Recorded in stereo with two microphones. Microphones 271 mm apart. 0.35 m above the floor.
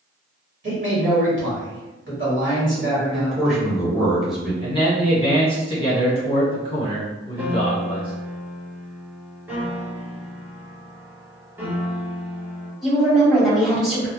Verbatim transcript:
Kate made no reply, but the lines about her That mouth portion of the work has been. And then they advanced together toward the corner where the dog was. You will remember that we had a surprise.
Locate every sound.
0.6 s a man speaking: 45° right (ahead or behind), 1.4 m
3.1 s a man speaking: centre (ahead or behind), 1.0 m
4.6 s a man speaking: 20° left (ahead or behind), 1.2 m
7.4 s a piano: 5° right (ahead or behind), 0.7 m
12.8 s a woman speaking: centre (ahead or behind), 2.0 m